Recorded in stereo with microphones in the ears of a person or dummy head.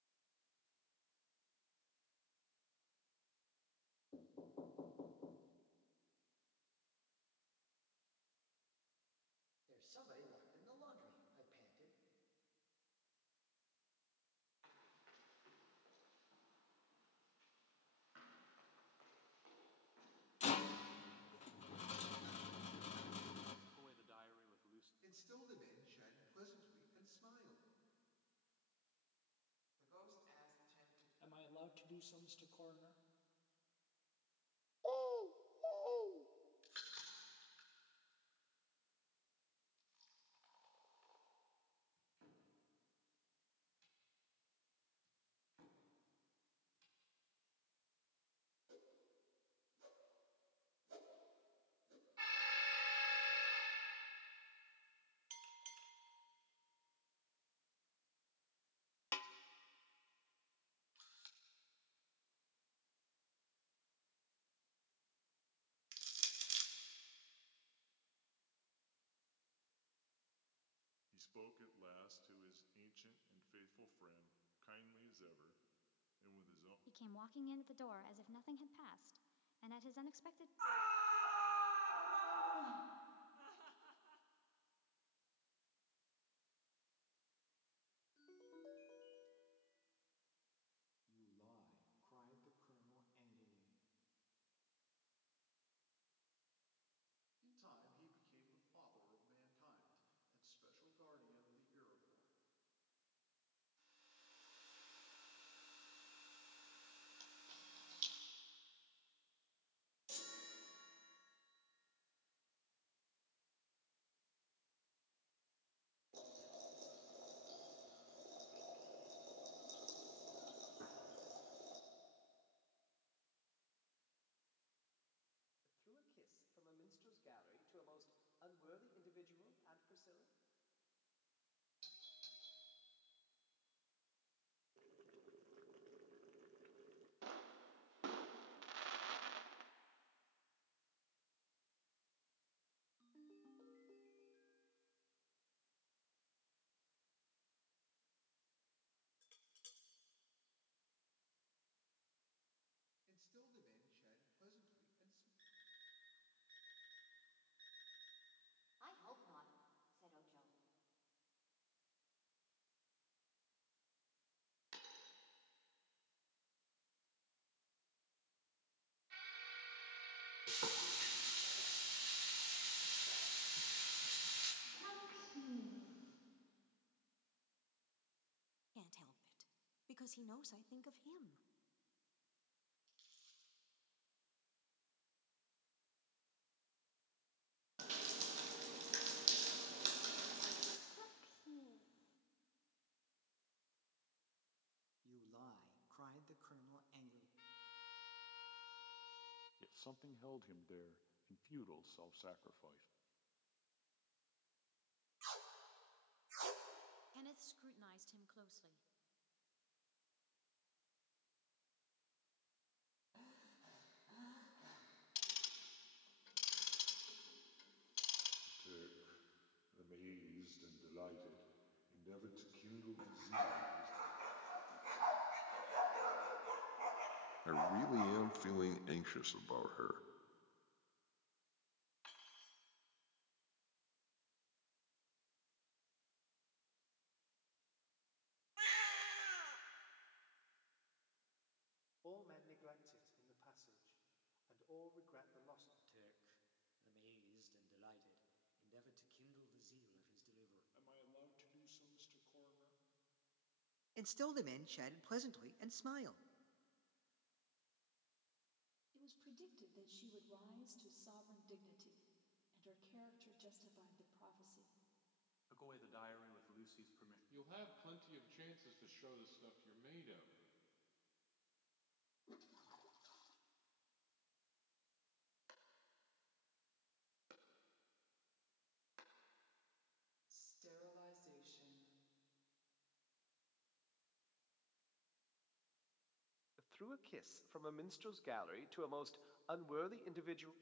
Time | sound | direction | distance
4.1 | knocking | 30° left (ahead or behind) | 1.0 m
9.7 | a man speaking | 55° right (ahead or behind) | 5 m
14.6 | running footsteps | 55° right (ahead or behind) | 8 m
20.4 | a rattle | 35° left (ahead or behind) | 1.1 m
23.7 | a man speaking | 5° right (ahead or behind) | 1.1 m
25.0 | a man speaking | 75° right (ahead or behind) | 4 m
29.8 | a woman speaking | 90° right | 9 m
31.2 | a man speaking | 40° left (ahead or behind) | 2.5 m
34.8 | a bird | 5° left (ahead or behind) | 0.5 m
36.6 | a crack | 15° right (ahead or behind) | 6.5 m
42.0 | a cupboard door | 70° right (ahead or behind) | 4 m
48.7 | a whoosh | 70° right (ahead or behind) | 4 m
52.2 | an alarm | 25° right (ahead or behind) | 4.5 m
55.3 | a bell | 50° right (ahead or behind) | 0.8 m
59.1 | a snare drum | 15° left (ahead or behind) | 0.8 m
61.0 | a camera shutter | 10° right (ahead or behind) | 1.2 m
65.9 | crushing | 70° right (ahead or behind) | 1.6 m
71.1 | a man speaking | 90° right | 1.2 m
76.9 | a woman speaking | 60° left (ahead or behind) | 0.7 m
80.6 | a scream | 60° right (ahead or behind) | 3 m
83.3 | laughter | 55° right (ahead or behind) | 1.6 m
88.2 | a ringtone | 25° left (ahead or behind) | 3.5 m
91.1 | a man speaking | 10° left (ahead or behind) | 2.5 m
97.4 | a man speaking | 80° right | 4 m
103.8 | a hair dryer | 80° right | 6 m
107.2 | a camera shutter | 40° right (ahead or behind) | 2.5 m
110.1 | a chime | 40° right (ahead or behind) | 1.6 m
116.1 | boiling | 60° right (ahead or behind) | 2.5 m
120.8 | a gunshot | 75° right (ahead or behind) | 3.5 m
125.7 | a man speaking | 20° left (ahead or behind) | 2 m
131.8 | a doorbell | 30° right (ahead or behind) | 5 m
134.8 | boiling | 45° right (ahead or behind) | 0.9 m
137.2 | a pop | 60° right (ahead or behind) | 0.7 m
143.0 | a ringtone | 10° right (ahead or behind) | 1.9 m
149.2 | dishes clattering | 10° left (ahead or behind) | 1.4 m
153.1 | a man speaking | 45° right (ahead or behind) | 3 m
155.4 | an alarm clock | 55° right (ahead or behind) | 5 m
158.8 | a woman speaking | 15° right (ahead or behind) | 4.5 m
164.7 | a dropped coin | 65° right (ahead or behind) | 2.5 m
169.1 | an alarm | 50° right (ahead or behind) | 1.6 m
170.5 | frying | 50° right (ahead or behind) | 3.5 m
174.6 | a child speaking | 45° right (ahead or behind) | 9 m
178.8 | a woman speaking | 85° left | 0.6 m
182.9 | crumpling | 60° right (ahead or behind) | 9 m
187.8 | dripping | 35° right (ahead or behind) | 1.6 m
190.9 | a child speaking | 25° left (ahead or behind) | 0.7 m
195.0 | a man speaking | 75° right (ahead or behind) | 1.2 m
197.4 | a violin | 45° left (ahead or behind) | 0.5 m
199.6 | a man speaking | 15° left (ahead or behind) | 0.5 m
205.2 | tape being pulled | 70° right (ahead or behind) | 1.6 m
207.1 | a woman speaking | 80° right | 0.7 m
213.1 | breathing | 30° right (ahead or behind) | 3 m
215.2 | ticking | 60° left (ahead or behind) | 3.5 m
218.5 | a man speaking | 25° right (ahead or behind) | 2 m
223.0 | a dog barking | 45° right (ahead or behind) | 4 m
227.4 | a man speaking | 60° left (ahead or behind) | 0.7 m
232.0 | cutlery clinking | 5° left (ahead or behind) | 1.8 m
238.6 | a baby crying | 35° right (ahead or behind) | 1.0 m
242.0 | a man speaking | 20° left (ahead or behind) | 2.5 m
245.8 | a man speaking | 70° right (ahead or behind) | 1.5 m
250.7 | a man speaking | 65° left (ahead or behind) | 2.5 m
254.0 | a man speaking | 65° right (ahead or behind) | 0.6 m
258.9 | a woman speaking | 20° right (ahead or behind) | 3 m
265.5 | a man speaking | 15° left (ahead or behind) | 1.9 m
267.3 | a man speaking | 45° right (ahead or behind) | 1.3 m
272.3 | a toilet flushing | 25° left (ahead or behind) | 1.4 m
275.5 | a clap | 65° right (ahead or behind) | 2.5 m
280.3 | a woman speaking | 75° right (ahead or behind) | 3.5 m
286.6 | a man speaking | 5° right (ahead or behind) | 0.6 m